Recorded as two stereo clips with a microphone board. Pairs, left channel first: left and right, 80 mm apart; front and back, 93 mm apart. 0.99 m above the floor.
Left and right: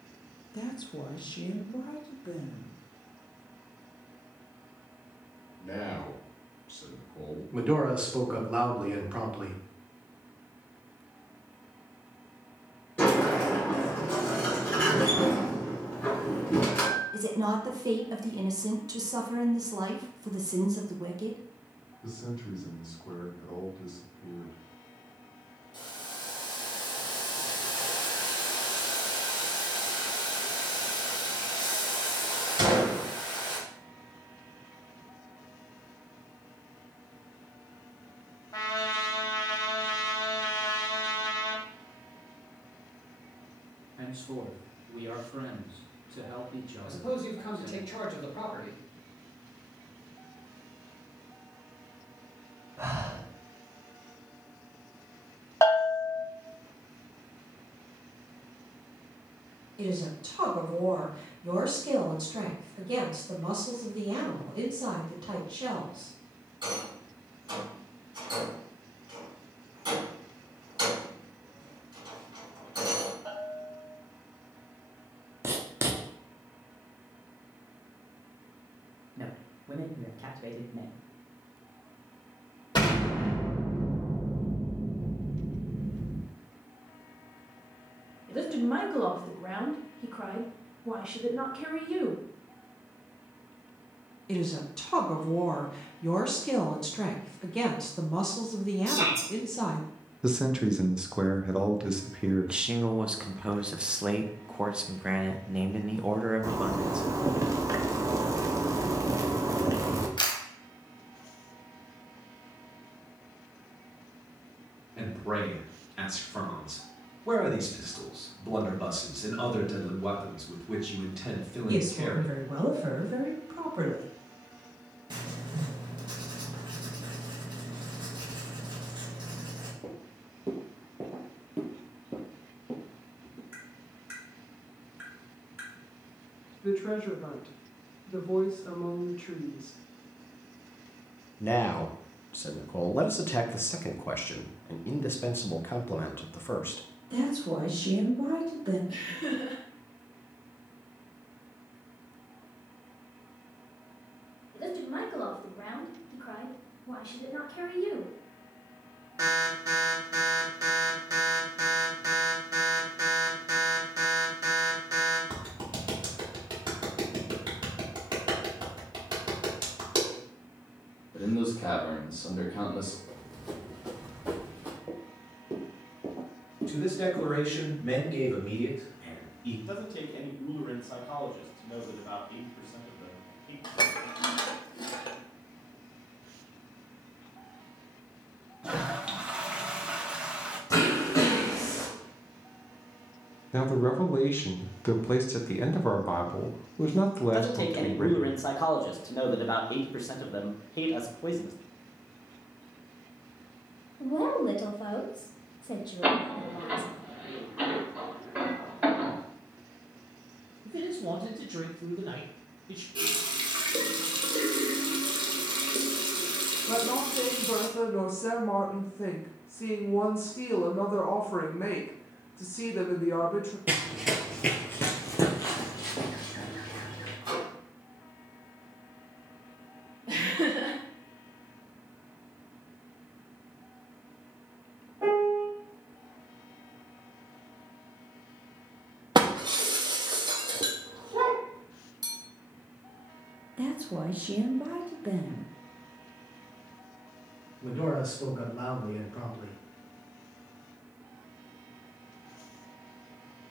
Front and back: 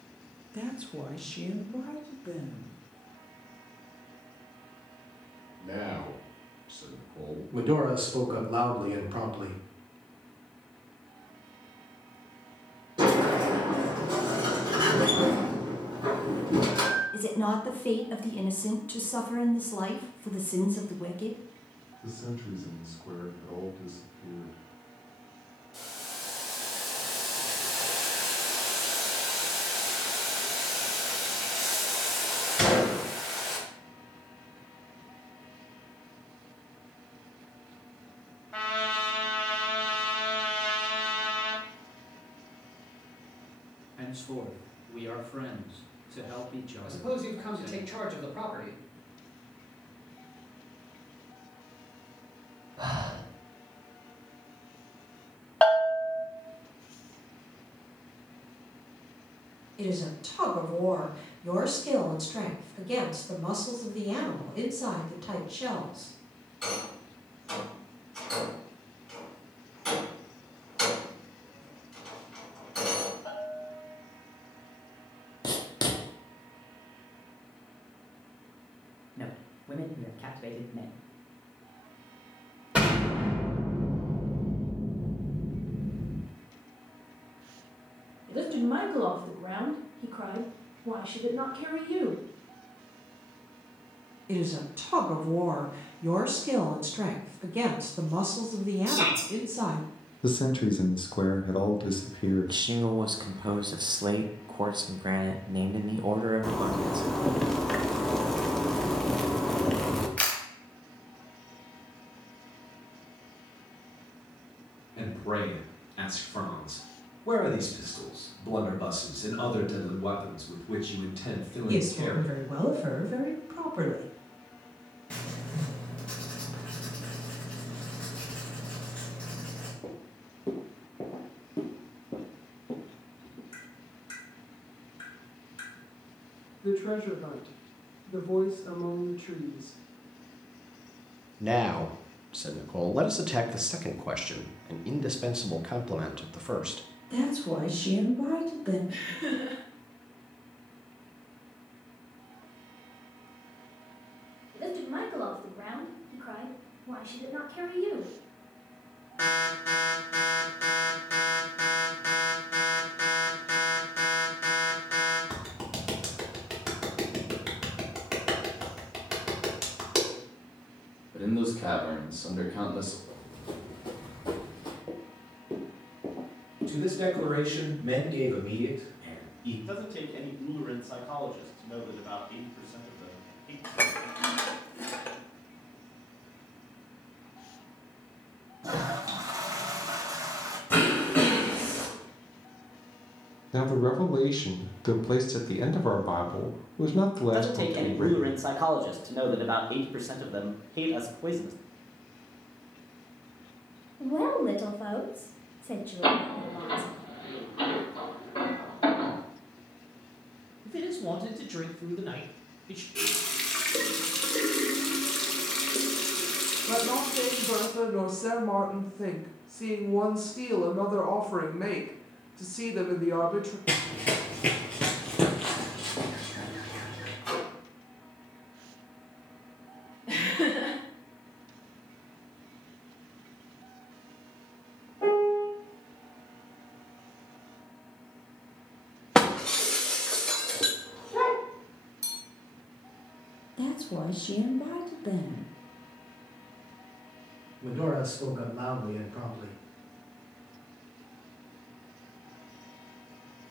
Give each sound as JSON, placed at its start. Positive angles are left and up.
{"t": 0.5, "sound": "a woman speaking", "azimuth_deg": 115, "distance_m": 0.6}
{"t": 5.6, "sound": "a man speaking", "azimuth_deg": 140, "distance_m": 1.8}
{"t": 7.5, "sound": "a man speaking", "azimuth_deg": -165, "distance_m": 1.1}
{"t": 13.0, "sound": "a sliding door", "azimuth_deg": 155, "distance_m": 1.9}
{"t": 17.1, "sound": "a woman speaking", "azimuth_deg": -65, "distance_m": 0.9}
{"t": 22.0, "sound": "a man speaking", "azimuth_deg": 110, "distance_m": 1.8}
{"t": 25.7, "sound": "boiling", "azimuth_deg": 90, "distance_m": 0.9}
{"t": 32.6, "sound": "a gunshot", "azimuth_deg": -75, "distance_m": 3.0}
{"t": 38.5, "sound": "a trumpet", "azimuth_deg": 75, "distance_m": 1.2}
{"t": 44.0, "sound": "a man speaking", "azimuth_deg": -95, "distance_m": 2.0}
{"t": 46.8, "sound": "a man speaking", "azimuth_deg": 85, "distance_m": 2.5}
{"t": 52.8, "sound": "breathing", "azimuth_deg": -145, "distance_m": 0.5}
{"t": 55.6, "sound": "a bell", "azimuth_deg": 70, "distance_m": 0.7}
{"t": 59.8, "sound": "a woman speaking", "azimuth_deg": -90, "distance_m": 1.9}
{"t": 66.6, "sound": "a rattle", "azimuth_deg": -80, "distance_m": 2.5}
{"t": 73.2, "sound": "a bell", "azimuth_deg": -35, "distance_m": 2.5}
{"t": 75.4, "sound": "writing", "azimuth_deg": -35, "distance_m": 0.7}
{"t": 79.2, "sound": "a man speaking", "azimuth_deg": -65, "distance_m": 1.0}
{"t": 82.8, "sound": "an explosion", "azimuth_deg": 105, "distance_m": 2.5}
{"t": 88.3, "sound": "a woman speaking", "azimuth_deg": -170, "distance_m": 0.9}
{"t": 94.3, "sound": "a woman speaking", "azimuth_deg": 165, "distance_m": 0.7}
{"t": 98.9, "sound": "a shout", "azimuth_deg": -125, "distance_m": 1.3}
{"t": 100.2, "sound": "a man speaking", "azimuth_deg": -10, "distance_m": 0.6}
{"t": 102.5, "sound": "a man speaking", "azimuth_deg": -165, "distance_m": 0.5}
{"t": 106.4, "sound": "a zipper", "azimuth_deg": -85, "distance_m": 0.5}
{"t": 110.2, "sound": "a camera shutter", "azimuth_deg": 75, "distance_m": 0.8}
{"t": 115.0, "sound": "a man speaking", "azimuth_deg": -10, "distance_m": 1.9}
{"t": 121.7, "sound": "a woman speaking", "azimuth_deg": -125, "distance_m": 1.4}
{"t": 125.1, "sound": "writing", "azimuth_deg": -75, "distance_m": 1.2}
{"t": 129.8, "sound": "footsteps", "azimuth_deg": -65, "distance_m": 2.0}
{"t": 133.5, "sound": "tapping", "azimuth_deg": -25, "distance_m": 2.5}
{"t": 136.6, "sound": "a woman speaking", "azimuth_deg": 15, "distance_m": 1.1}
{"t": 141.4, "sound": "a man speaking", "azimuth_deg": 110, "distance_m": 0.5}
{"t": 147.1, "sound": "a woman speaking", "azimuth_deg": -80, "distance_m": 1.7}
{"t": 148.9, "sound": "laughter", "azimuth_deg": 90, "distance_m": 2.5}
{"t": 154.5, "sound": "a woman speaking", "azimuth_deg": 125, "distance_m": 1.8}
{"t": 159.2, "sound": "an alarm", "azimuth_deg": -60, "distance_m": 1.3}
{"t": 165.3, "sound": "a clap", "azimuth_deg": -90, "distance_m": 1.4}
{"t": 171.1, "sound": "a man speaking", "azimuth_deg": 75, "distance_m": 1.6}
{"t": 173.1, "sound": "running footsteps", "azimuth_deg": 5, "distance_m": 2.0}
{"t": 174.9, "sound": "footsteps", "azimuth_deg": -130, "distance_m": 1.5}
{"t": 176.7, "sound": "a man speaking", "azimuth_deg": 160, "distance_m": 1.9}
{"t": 179.7, "sound": "a man speaking", "azimuth_deg": 70, "distance_m": 1.4}
{"t": 183.6, "sound": "dishes clattering", "azimuth_deg": 70, "distance_m": 0.6}
{"t": 188.6, "sound": "a toilet flushing", "azimuth_deg": -160, "distance_m": 0.5}
{"t": 190.7, "sound": "throat clearing", "azimuth_deg": 65, "distance_m": 1.1}
{"t": 193.5, "sound": "a man speaking", "azimuth_deg": 35, "distance_m": 0.6}
{"t": 197.3, "sound": "a man speaking", "azimuth_deg": 130, "distance_m": 0.8}
{"t": 204.0, "sound": "a woman speaking", "azimuth_deg": 70, "distance_m": 0.9}
{"t": 206.0, "sound": "a door slam", "azimuth_deg": -20, "distance_m": 2.0}
{"t": 210.7, "sound": "a man speaking", "azimuth_deg": -85, "distance_m": 0.7}
{"t": 212.9, "sound": "a running tap", "azimuth_deg": -85, "distance_m": 0.7}
{"t": 216.7, "sound": "a woman speaking", "azimuth_deg": 80, "distance_m": 0.7}
{"t": 223.7, "sound": "running footsteps", "azimuth_deg": -50, "distance_m": 1.1}
{"t": 227.2, "sound": "a microwave", "azimuth_deg": -85, "distance_m": 2.5}
{"t": 230.1, "sound": "laughter", "azimuth_deg": -80, "distance_m": 0.8}
{"t": 235.0, "sound": "a piano", "azimuth_deg": -40, "distance_m": 2.5}
{"t": 239.2, "sound": "breaking glass", "azimuth_deg": -80, "distance_m": 0.6}
{"t": 242.0, "sound": "a bell", "azimuth_deg": -125, "distance_m": 0.8}
{"t": 243.6, "sound": "a woman speaking", "azimuth_deg": -20, "distance_m": 0.5}
{"t": 247.6, "sound": "a man speaking", "azimuth_deg": 125, "distance_m": 1.6}